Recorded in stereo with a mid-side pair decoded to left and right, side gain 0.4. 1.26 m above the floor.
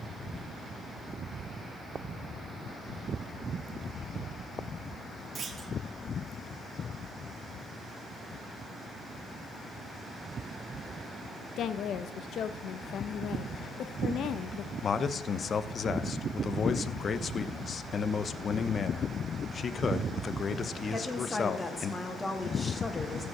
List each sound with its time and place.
5.3 s a clunk: 50° right, 1.9 m
11.6 s a woman speaking: 70° left, 0.8 m
14.8 s a man speaking: 45° left, 0.9 m
20.9 s a woman speaking: 20° left, 2.5 m